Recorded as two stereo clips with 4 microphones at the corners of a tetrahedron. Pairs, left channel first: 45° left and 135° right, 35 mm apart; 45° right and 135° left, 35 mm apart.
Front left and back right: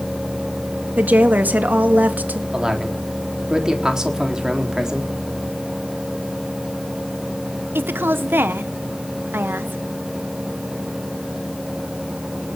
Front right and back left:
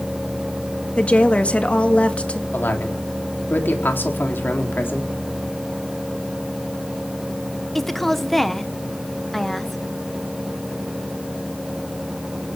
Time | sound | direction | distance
1.0 | a woman speaking | 95° right | 2.5 m
2.5 | a man speaking | 60° right | 4 m
7.8 | a woman speaking | 125° right | 1.4 m